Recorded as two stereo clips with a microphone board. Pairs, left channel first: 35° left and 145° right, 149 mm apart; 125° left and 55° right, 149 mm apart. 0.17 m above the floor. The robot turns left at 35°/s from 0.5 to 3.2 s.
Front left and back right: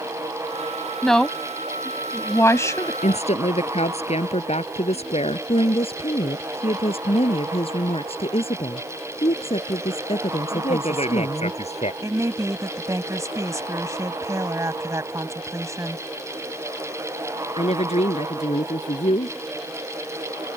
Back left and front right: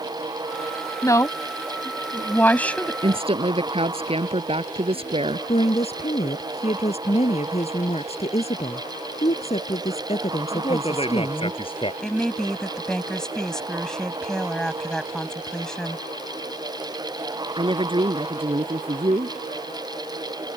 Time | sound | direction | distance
1.0 | a woman speaking | 120° left | ?
3.0 | a woman speaking | straight ahead | ?
5.5 | a woman speaking | 80° left | ?
10.5 | a man speaking | 75° left | ?
12.0 | a woman speaking | 155° right | ?
17.6 | a woman speaking | 5° right | ?